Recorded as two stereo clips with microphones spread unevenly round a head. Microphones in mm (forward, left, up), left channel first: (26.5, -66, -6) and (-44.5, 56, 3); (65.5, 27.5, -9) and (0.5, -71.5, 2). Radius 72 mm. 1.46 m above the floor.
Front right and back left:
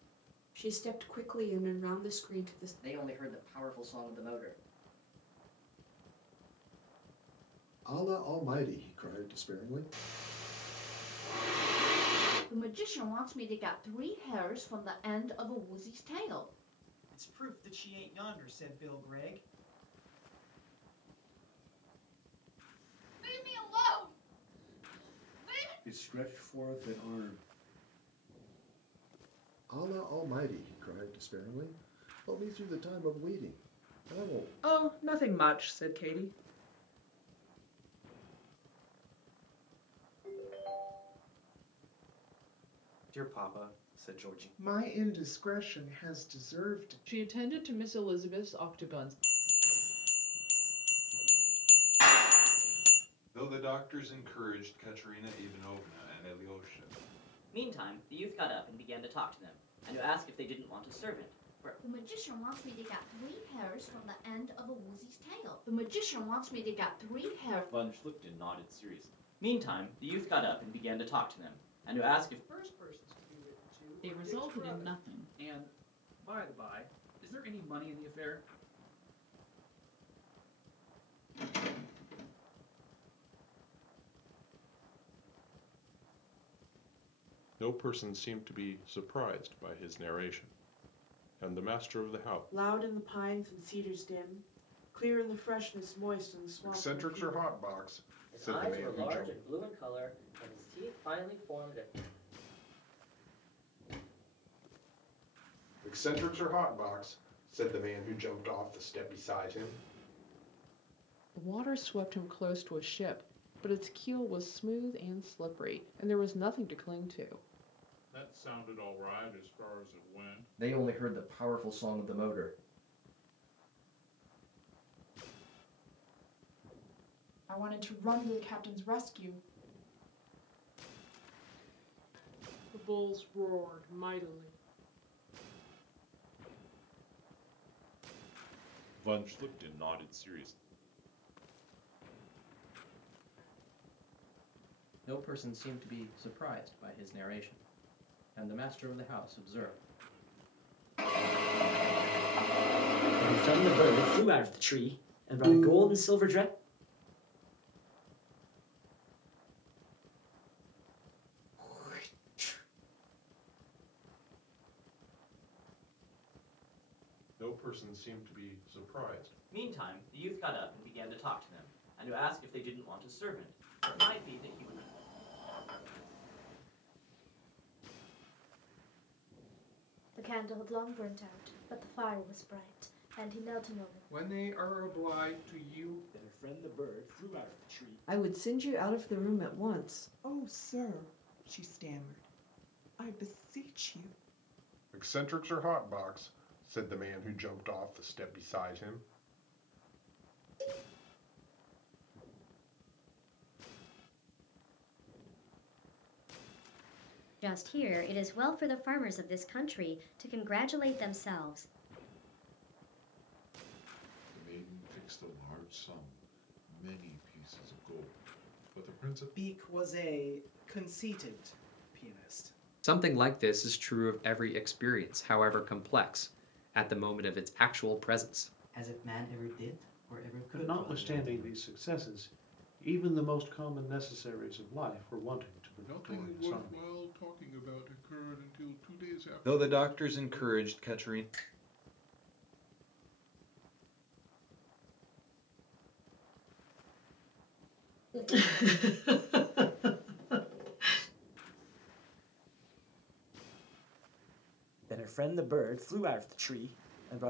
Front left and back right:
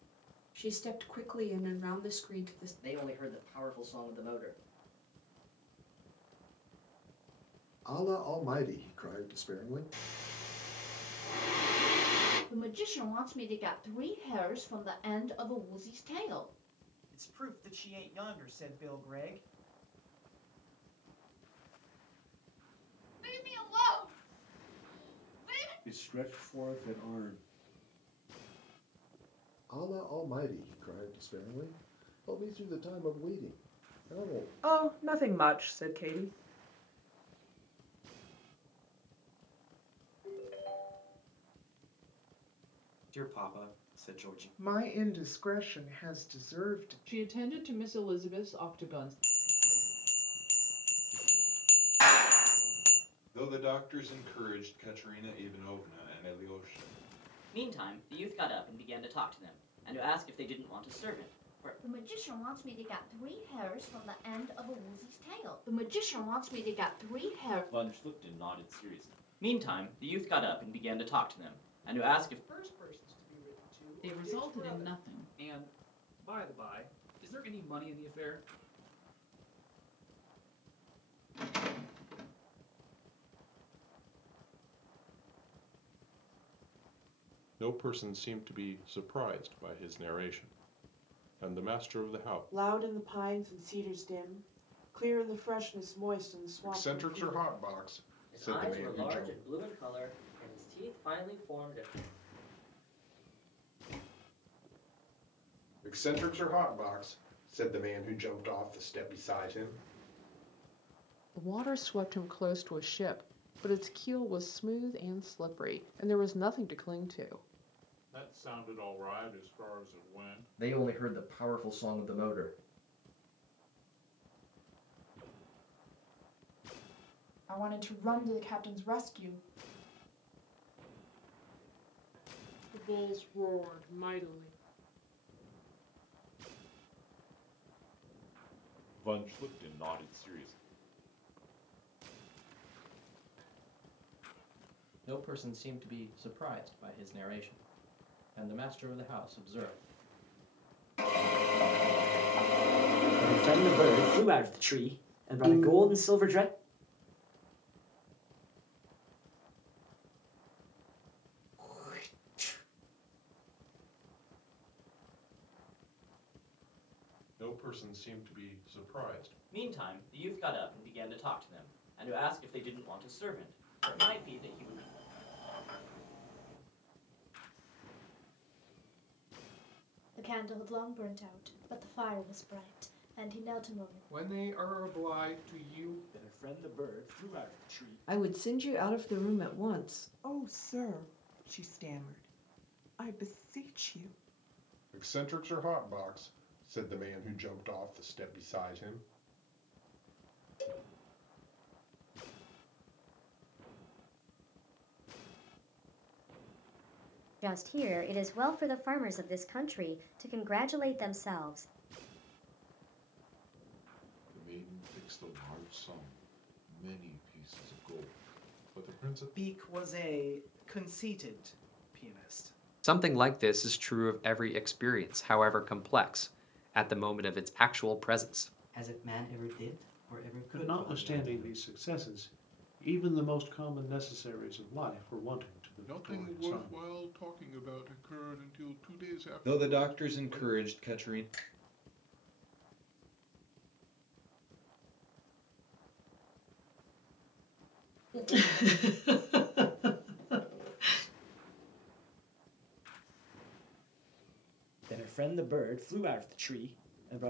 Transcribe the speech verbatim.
She stepped quickly in and round the screen to the... They only heard the powerful song of the motor. Allah Almighty, he cried despairingly. The magician wants me to get three hairs from the end of a Woozie's tail. It's proof that she ain't yonder, said Bill Gregg. Leave me alone! Leave me! He stretched forth an arm. Allah Almighty, he cried despairingly. Help me through the time of waiting. And I won't. Oh, nothing much, said Katie. Dear Papa, said Georgie. My indiscretion has deserved. She attended to Miss Elizabeth's octagons. Though the doctors encouraged Katerina Ivanovna and Alyosha. Meantime, the youth got up and began to talk to them, and to ask if they didn't want a servant. For the magician wants me to get three hairs from the end of a Woozie's tail. The magician wants me to get three hairs... Von Schlichten nodded seriously. Meantime, the youth got up and began to talk to them, and to ask if first persons to be written to... They resulted in nothing. And, by the by, is there any money in the affair? No person seemed to be surprised by his narration. And the master of the house. Loud in the pines and cedars dim, clear in the freshness moist in the swamp. Eccentrics or hot box, his said eyes the man were large and blue in color, and his teeth finely formed and... Eccentrics or hot box, said the man who jumped off the step beside him. The water swept him close to a ship, but its keel was smooth and slippery, and there was nothing to cling to. That sounded all right as far as it went. They only heard the powerful song of the motor. I wanted to run to the captain's rescue. The bulls roared mightily. Von Schlichten nodded seriously. No person seemed to be surprised by his narration, and the master of the house observed. When he found the bird, flew out of the tree, and brought a gold and silver dress. No person seemed to be surprised. Meantime, the youth got up and began to talk to them, and to ask if they didn't want a servant. It might be that he would... The candle had long burnt out, but the fire was bright, and he knelt a moment. When they are obliged to you... Then her friend the bird flew out of the tree. I would send you out of the room at once. Oh, sir, she stammered. I beseech you. Eccentrics or hot box, said the man who jumped off the step beside him. Just here, it is well for the farmers of this country to congratulate themselves. The maiden fixed a large sum, many pieces of gold, but the prince of Beak was a conceited pianist. Something like this is true of every experience, however complex, at the moment of its actual presence. As if man ever did, or ever could. But notwithstanding these successes, even the most common necessaries of life were wanting to the Nothing worthwhile talking about occurred until two days after. Though the doctors encouraged Katerina. Then her friend the bird flew out of the tree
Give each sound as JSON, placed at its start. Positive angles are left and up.
{"t": 0.6, "sound": "a woman speaking", "azimuth_deg": 10, "distance_m": 2.5}
{"t": 2.8, "sound": "a man speaking", "azimuth_deg": 35, "distance_m": 3.0}
{"t": 7.8, "sound": "a man speaking", "azimuth_deg": -10, "distance_m": 1.6}
{"t": 9.9, "sound": "breathing", "azimuth_deg": 30, "distance_m": 3.5}
{"t": 12.5, "sound": "a woman speaking", "azimuth_deg": 25, "distance_m": 1.0}
{"t": 17.1, "sound": "a man speaking", "azimuth_deg": -50, "distance_m": 1.4}
{"t": 23.2, "sound": "a shout", "azimuth_deg": 35, "distance_m": 3.5}
{"t": 25.9, "sound": "a man speaking", "azimuth_deg": 15, "distance_m": 2.0}
{"t": 29.7, "sound": "a man speaking", "azimuth_deg": 120, "distance_m": 0.5}
{"t": 34.6, "sound": "a woman speaking", "azimuth_deg": -50, "distance_m": 0.8}
{"t": 40.2, "sound": "a ringtone", "azimuth_deg": 45, "distance_m": 1.6}
{"t": 43.1, "sound": "a man speaking", "azimuth_deg": 25, "distance_m": 1.4}
{"t": 44.6, "sound": "a woman speaking", "azimuth_deg": -20, "distance_m": 1.4}
{"t": 47.1, "sound": "a woman speaking", "azimuth_deg": 180, "distance_m": 0.6}
{"t": 49.2, "sound": "a bell", "azimuth_deg": -15, "distance_m": 0.6}
{"t": 52.0, "sound": "a clap", "azimuth_deg": -5, "distance_m": 2.5}
{"t": 53.3, "sound": "a man speaking", "azimuth_deg": 25, "distance_m": 3.0}
{"t": 57.5, "sound": "a man speaking", "azimuth_deg": 15, "distance_m": 2.0}
{"t": 61.8, "sound": "a woman speaking", "azimuth_deg": -20, "distance_m": 1.7}
{"t": 65.7, "sound": "a woman speaking", "azimuth_deg": -20, "distance_m": 1.6}
{"t": 67.7, "sound": "a man speaking", "azimuth_deg": 25, "distance_m": 1.0}
{"t": 69.4, "sound": "a man speaking", "azimuth_deg": 5, "distance_m": 1.4}
{"t": 72.5, "sound": "a woman speaking", "azimuth_deg": 5, "distance_m": 2.5}
{"t": 74.0, "sound": "a woman speaking", "azimuth_deg": 70, "distance_m": 1.1}
{"t": 75.4, "sound": "a man speaking", "azimuth_deg": 40, "distance_m": 2.5}
{"t": 81.3, "sound": "a rattle", "azimuth_deg": -45, "distance_m": 0.8}
{"t": 87.6, "sound": "a man speaking", "azimuth_deg": -100, "distance_m": 0.6}
{"t": 92.5, "sound": "a woman speaking", "azimuth_deg": -65, "distance_m": 1.3}
{"t": 96.6, "sound": "a man speaking", "azimuth_deg": 15, "distance_m": 1.1}
{"t": 98.3, "sound": "a man speaking", "azimuth_deg": 15, "distance_m": 3.0}
{"t": 101.9, "sound": "a thud", "azimuth_deg": 25, "distance_m": 3.5}
{"t": 105.8, "sound": "a man speaking", "azimuth_deg": 20, "distance_m": 3.0}
{"t": 111.4, "sound": "a woman speaking", "azimuth_deg": 0, "distance_m": 0.5}
{"t": 118.1, "sound": "a man speaking", "azimuth_deg": -65, "distance_m": 1.2}
{"t": 120.6, "sound": "a man speaking", "azimuth_deg": 70, "distance_m": 0.9}
{"t": 127.5, "sound": "a woman speaking", "azimuth_deg": 0, "distance_m": 2.5}
{"t": 132.7, "sound": "a woman speaking", "azimuth_deg": 55, "distance_m": 0.7}
{"t": 139.0, "sound": "a man speaking", "azimuth_deg": 130, "distance_m": 0.6}
{"t": 145.1, "sound": "a man speaking", "azimuth_deg": -85, "distance_m": 1.0}
{"t": 151.0, "sound": "a drill", "azimuth_deg": 25, "distance_m": 3.0}
{"t": 153.2, "sound": "a man speaking", "azimuth_deg": -50, "distance_m": 1.2}
{"t": 155.4, "sound": "a piano", "azimuth_deg": 175, "distance_m": 0.6}
{"t": 161.6, "sound": "throat clearing", "azimuth_deg": -15, "distance_m": 1.6}
{"t": 167.4, "sound": "a man speaking", "azimuth_deg": 10, "distance_m": 3.0}
{"t": 169.5, "sound": "a man speaking", "azimuth_deg": 10, "distance_m": 3.0}
{"t": 173.8, "sound": "dishes clattering", "azimuth_deg": 30, "distance_m": 2.5}
{"t": 180.2, "sound": "a woman speaking", "azimuth_deg": 20, "distance_m": 1.6}
{"t": 184.1, "sound": "a man speaking", "azimuth_deg": -80, "distance_m": 1.0}
{"t": 186.1, "sound": "a man speaking", "azimuth_deg": 0, "distance_m": 2.5}
{"t": 188.1, "sound": "a woman speaking", "azimuth_deg": 5, "distance_m": 1.0}
{"t": 190.2, "sound": "a woman speaking", "azimuth_deg": -15, "distance_m": 1.0}
{"t": 194.9, "sound": "a man speaking", "azimuth_deg": -165, "distance_m": 0.7}
{"t": 200.6, "sound": "a cowbell", "azimuth_deg": 45, "distance_m": 1.0}
{"t": 207.4, "sound": "a woman speaking", "azimuth_deg": -60, "distance_m": 0.7}
{"t": 214.3, "sound": "a man speaking", "azimuth_deg": -80, "distance_m": 1.3}
{"t": 219.4, "sound": "a man speaking", "azimuth_deg": -25, "distance_m": 1.1}
{"t": 222.8, "sound": "a man speaking", "azimuth_deg": -30, "distance_m": 0.5}
{"t": 228.7, "sound": "a man speaking", "azimuth_deg": 15, "distance_m": 4.0}
{"t": 230.5, "sound": "a man speaking", "azimuth_deg": 25, "distance_m": 1.2}
{"t": 235.9, "sound": "a man speaking", "azimuth_deg": -35, "distance_m": 1.1}
{"t": 239.4, "sound": "a man speaking", "azimuth_deg": -165, "distance_m": 0.5}
{"t": 241.3, "sound": "a finger snap", "azimuth_deg": 10, "distance_m": 3.0}
{"t": 248.1, "sound": "a giggle", "azimuth_deg": 25, "distance_m": 1.6}
{"t": 254.9, "sound": "a man speaking", "azimuth_deg": -165, "distance_m": 0.6}